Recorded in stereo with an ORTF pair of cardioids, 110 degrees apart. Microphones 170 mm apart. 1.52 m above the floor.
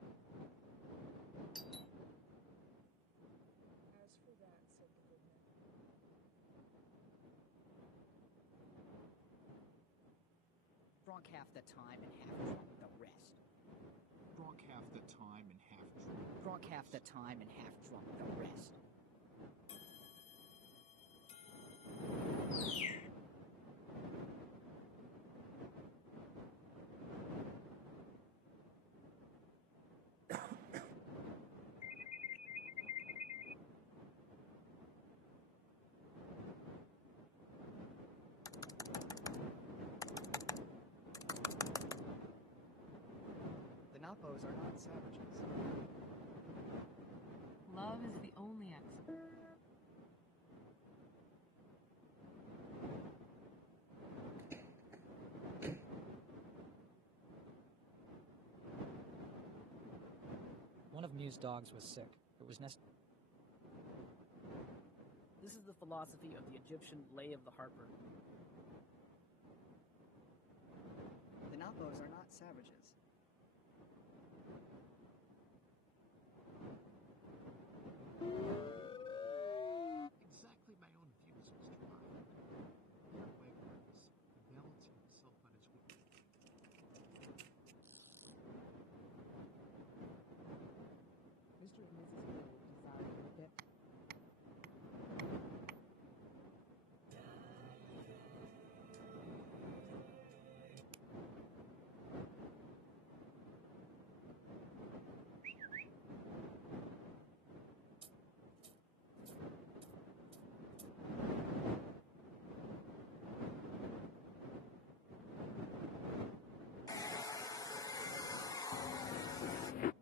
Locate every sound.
1.6 s a doorbell: straight ahead
3.9 s a woman speaking: 70° right
11.1 s a man speaking: 70° left
14.4 s a man speaking: 45° right
16.4 s a man speaking: 55° right
19.7 s a bell: 40° left
22.5 s a bird: 45° left
30.3 s a cough: 65° right
31.8 s an alarm: 50° left
38.5 s typing on a keyboard: 20° left
43.9 s a man speaking: straight ahead
47.7 s a woman speaking: 5° left
49.1 s a piano: 5° left
54.4 s a door slam: 15° right
60.9 s a man speaking: 30° right
65.4 s a man speaking: 10° left
71.5 s a man speaking: 65° left
78.2 s a siren: 30° left
80.2 s a man speaking: 10° right
85.9 s typing on a keyboard: 65° right
87.8 s a squeak: 15° right
91.6 s a woman speaking: 30° left
93.6 s hammering: 65° right
97.1 s singing: 60° right
100.9 s a finger snap: 35° right
105.4 s a bird: 45° right
108.0 s a dropped coin: 35° right
116.9 s a hair dryer: 20° left
118.7 s running footsteps: 60° left